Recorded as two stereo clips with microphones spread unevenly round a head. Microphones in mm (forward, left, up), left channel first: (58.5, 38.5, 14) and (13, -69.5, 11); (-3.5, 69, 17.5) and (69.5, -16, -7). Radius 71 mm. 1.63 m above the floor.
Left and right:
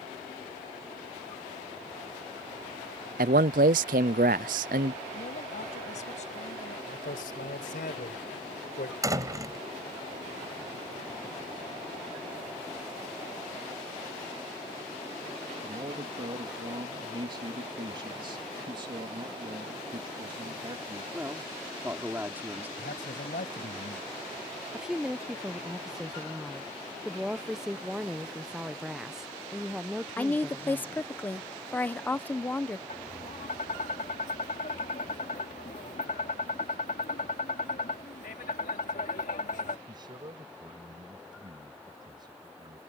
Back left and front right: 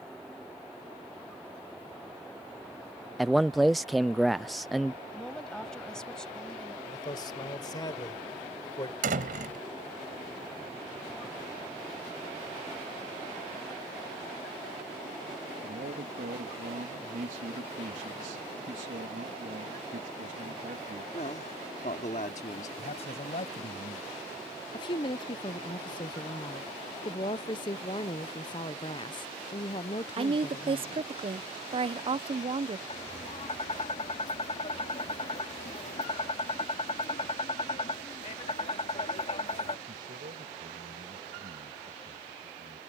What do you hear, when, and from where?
3.2 s a man speaking: 140° right
5.1 s a woman speaking: 50° left
6.9 s a man speaking: 80° left
9.0 s a door slam: 50° right
15.6 s a man speaking: 65° right
21.1 s a man speaking: 170° left
22.8 s a man speaking: 105° left
24.7 s a woman speaking: 160° left
30.2 s a woman speaking: 5° right
32.9 s tapping: 110° left
39.9 s a man speaking: 60° right